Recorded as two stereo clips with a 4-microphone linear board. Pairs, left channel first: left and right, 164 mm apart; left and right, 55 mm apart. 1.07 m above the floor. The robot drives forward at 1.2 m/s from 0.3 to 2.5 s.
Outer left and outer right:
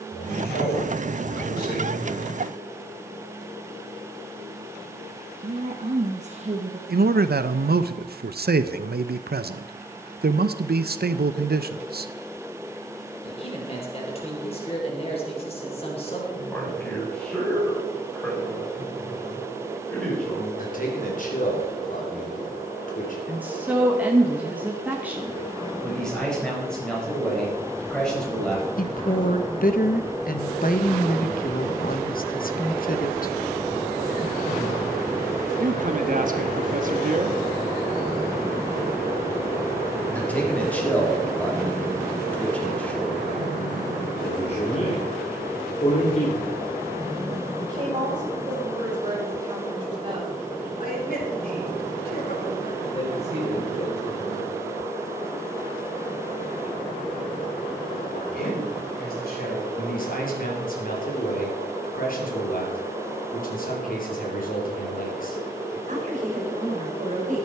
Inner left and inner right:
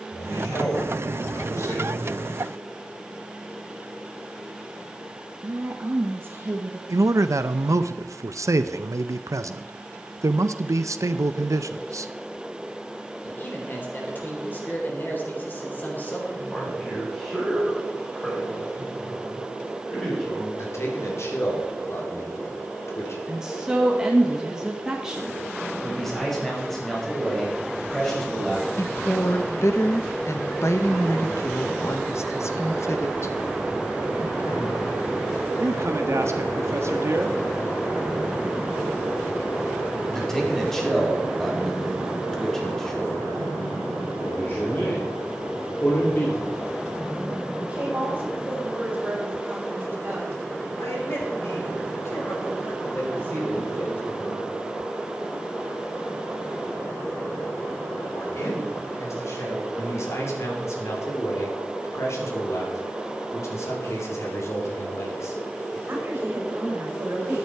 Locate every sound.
0.1 s a man speaking: 85° left, 5 m; by 2.2 s 65° left (ahead or behind), 5.5 m
5.4 s a woman speaking: 45° right (ahead or behind), 1.2 m
6.9 s a man speaking: 75° right (ahead or behind), 0.6 m
13.2 s a man speaking: 35° left (ahead or behind), 3.5 m
16.3 s a man speaking: 10° left (ahead or behind), 4.5 m
20.6 s a man speaking: 55° left (ahead or behind), 3 m
23.3 s a woman speaking: 10° right (ahead or behind), 1.6 m
25.8 s a man speaking: 5° left (ahead or behind), 6 m
28.8 s a woman speaking: 60° left (ahead or behind), 1.0 m
35.6 s a man speaking: 55° right (ahead or behind), 1.4 m
40.1 s a man speaking: 10° left (ahead or behind), 3 m
44.2 s a man speaking: 40° left (ahead or behind), 2.5 m
47.6 s a woman speaking: 30° right (ahead or behind), 6 m
50.8 s a man speaking: 60° left (ahead or behind), 5.5 m
52.8 s a man speaking: 40° left (ahead or behind), 4.5 m
58.1 s a man speaking: 65° left (ahead or behind), 6.5 m
59.8 s a man speaking: 60° left (ahead or behind), 3 m
65.9 s a woman speaking: 50° right (ahead or behind), 4 m